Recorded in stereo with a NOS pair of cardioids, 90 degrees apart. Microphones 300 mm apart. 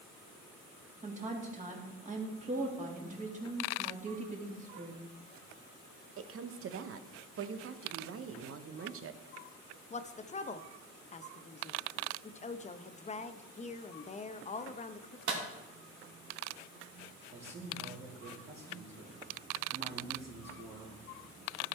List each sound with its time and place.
1.0 s a woman speaking: 25° right, 2 m
6.2 s a woman speaking: 50° right, 0.8 m
9.9 s a woman speaking: 25° left, 0.7 m
15.3 s a clap: 70° right, 2 m
17.3 s a man speaking: 35° right, 2.5 m